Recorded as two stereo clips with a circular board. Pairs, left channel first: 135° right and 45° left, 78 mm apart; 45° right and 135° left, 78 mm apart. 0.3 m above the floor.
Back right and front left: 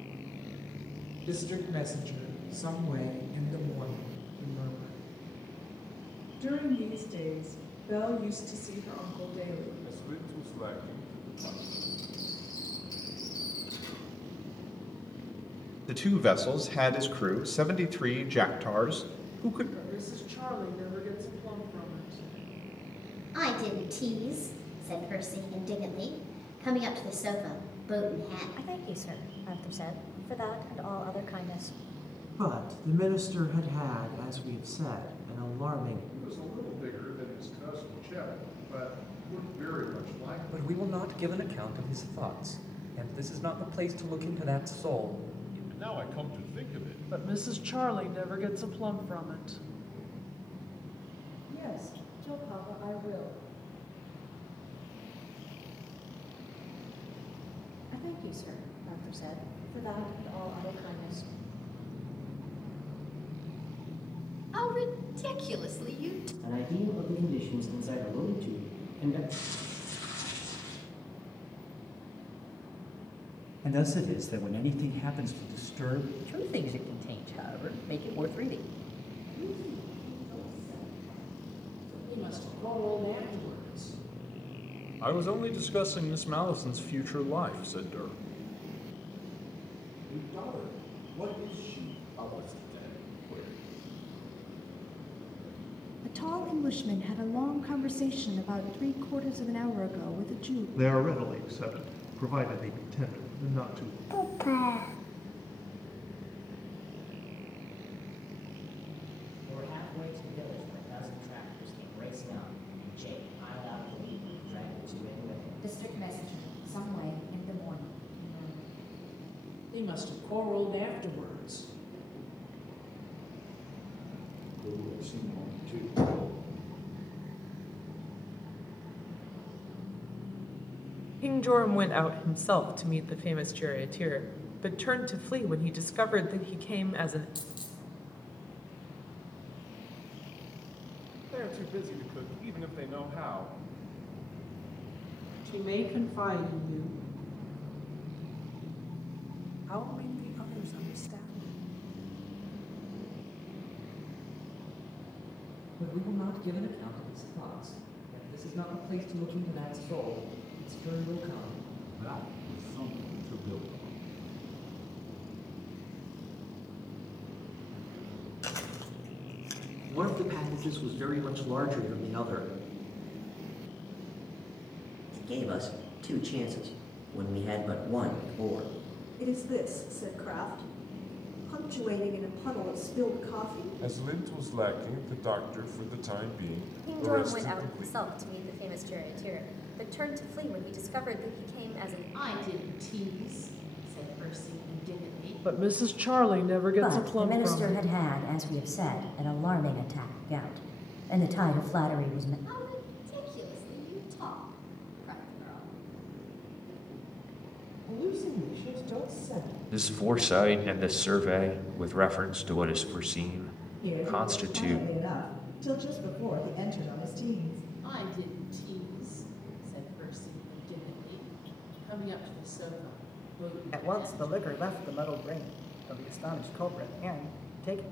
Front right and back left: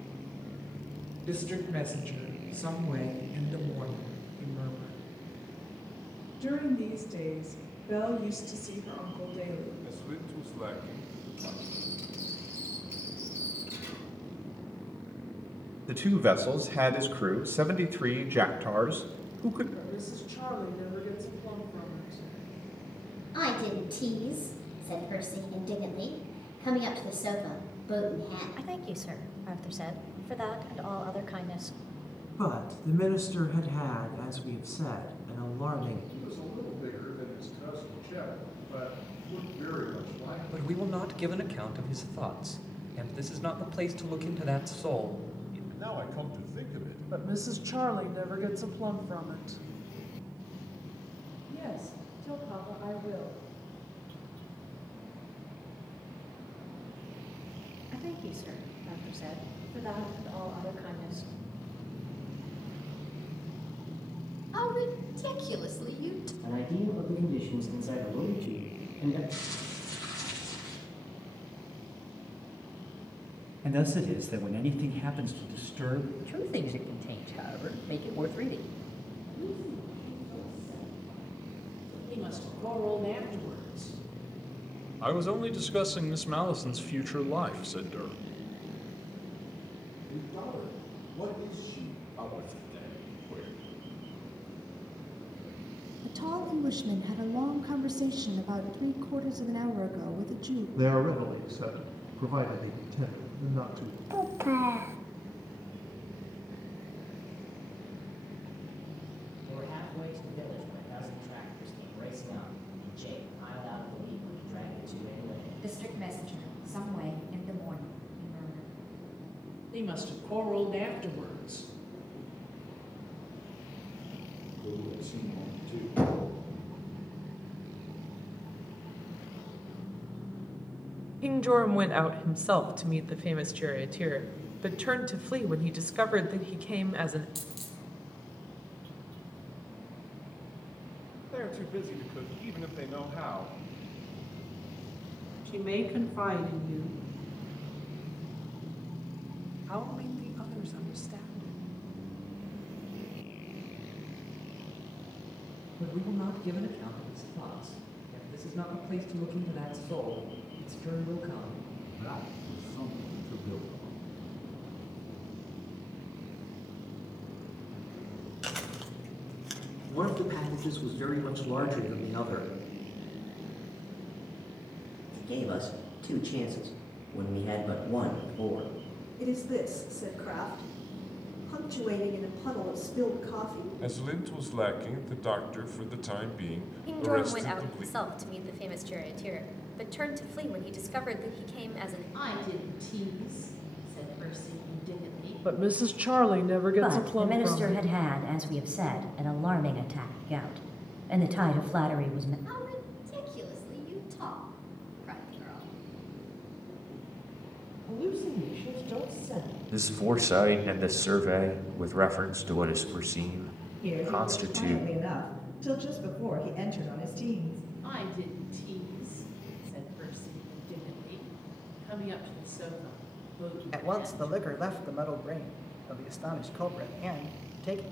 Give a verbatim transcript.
District messenger, some way in the morning, he murmured. During these days, Belle used to see her uncle daily. A slip too slack. The two vessels had as crew seventy-three jack-tars who could... Missus Charlie never gets a plum from it. I didn't tease, said Percy indignantly, coming up to the sofa, boat in hand. I thank you, sir, Arthur said, for that and all other kindness. But the minister had had, as we have said, an alarming... He was a little bigger than his cousin Chet, but looked very much like him. But we will not give an account of his thoughts, and this is not the place to look into that soul. Now I come to think of it. But Missus Charlie never gets a plum from it. Yes, tell Papa I will. I thank you, sir, Arthur said, for that and all other kindness. How ridiculously you... An idea of the conditions inside a lower tube and that... And thus it is that when anything happens to disturb... Two things it contains, however, make it worth reading. He must have quarreled afterwards. I was only discussing Miss Malison's future life, said Durham. Your daughter, what is she? How was today? Where? A tall Englishman had a long conversation about three quarters of an hour ago with a Jew. They are readily accepted, provided they be tender. Not to. Papa. We're halfway to the village when a dozen tractors came racing up. Jake piled out the lead and dragged the two away. District messenger, some way in the morning. They must have quarreled afterwards. Who had seen one too? King Joram went out himself to meet the famous charioteer, but turned to flee when he discovered that he came as an... They're too busy to cook, even if they know how. She may confide in you. How will make the others understand? But we will not give an account of his thoughts, and this is not a place to look into that soul. Its turn will come. That is something to build on. One of the packages was very much larger than the other. It gave us two chances when we had but one before. It is this, said Kraft, punctuating in a puddle of spilled coffee. As Lint was lacking, the doctor, for the time being, King Joram went out complete. himself to meet the famous charioteer, but turned to flee when he discovered that he came as an... I didn't tease, said Percy indignantly. But Missus Charlie never gets but a plum from the minister had had, as we have said, an alarming attack of gout, and the tide of flattery was... How ridiculously you talk, cried the girl. Hallucinations don't say. This foresight and this survey, with reference to what is foreseen, Here, constitute... enough, till just before he entered on his teens. I didn't tease, said Percy indignantly, coming up to the sofa. At once the liquor left the muddled brain of the astonished culprit, and, taking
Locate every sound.
1.3 s a woman speaking: 115° right, 5.5 m; by 5.0 s 125° right, 3.5 m
6.4 s a woman speaking: 80° right, 6 m
9.8 s a man speaking: 145° right, 3 m
11.4 s cutlery clinking: 165° right, 3.5 m
15.9 s a man speaking: 140° left, 0.9 m
19.7 s a woman speaking: 25° right, 4.5 m
23.3 s a woman speaking: 35° right, 4.5 m
28.6 s a woman speaking: 145° right, 1.2 m
32.3 s a woman speaking: straight ahead, 3 m
36.1 s a man speaking: 35° right, 5.5 m
40.5 s a man speaking: 50° left, 1.5 m
45.7 s a man speaking: 115° left, 1.9 m
47.1 s a woman speaking: 120° left, 1.3 m
51.5 s a woman speaking: 95° right, 6 m
57.9 s a woman speaking: 145° right, 4.5 m
64.5 s a woman speaking: 50° right, 1.8 m
66.4 s a man speaking: 65° right, 8.5 m
69.3 s crumpling: 80° right, 9.5 m
73.6 s a man speaking: 165° right, 2 m
76.2 s a man speaking: 90° right, 1.3 m
79.3 s a woman speaking: 25° right, 4.5 m
82.1 s a woman speaking: 130° right, 8 m
85.0 s a man speaking: 135° right, 0.9 m
90.1 s a man speaking: 15° right, 8 m
92.2 s a man speaking: 115° right, 9 m
96.0 s a woman speaking: 150° left, 2 m
100.8 s a man speaking: 130° left, 2.5 m
104.1 s a child speaking: straight behind, 0.8 m
109.5 s a man speaking: 70° right, 7 m
115.6 s a woman speaking: 145° right, 2.5 m
119.7 s a woman speaking: 125° right, 6.5 m
124.5 s a man speaking: 30° right, 7.5 m
126.0 s knocking: 115° right, 5.5 m
131.2 s a woman speaking: 170° right, 0.9 m
137.3 s a dropped coin: 135° right, 2.5 m
141.3 s a man speaking: 5° right, 1.3 m
145.4 s a woman speaking: 110° right, 3 m
149.7 s a woman speaking: 150° right, 1.6 m
155.8 s a man speaking: 90° right, 9 m
161.8 s a man speaking: straight ahead, 3 m
168.4 s chewing: 135° right, 1.9 m
169.9 s a man speaking: 25° right, 4 m
175.1 s a man speaking: 40° right, 5 m
179.2 s a woman speaking: 80° right, 4 m
183.8 s a man speaking: 45° left, 1.4 m
186.9 s a woman speaking: 45° left, 1.4 m
192.1 s a woman speaking: 50° right, 4 m
195.4 s a woman speaking: 90° left, 1.1 m
196.8 s a woman speaking: 155° right, 1.6 m
202.4 s a woman speaking: 130° right, 5 m
207.9 s a woman speaking: 110° right, 8.5 m
209.7 s a man speaking: 120° left, 1.1 m
213.8 s a woman speaking: 120° right, 6.5 m
217.8 s a woman speaking: 110° right, 5 m
223.7 s a man speaking: 140° right, 1.0 m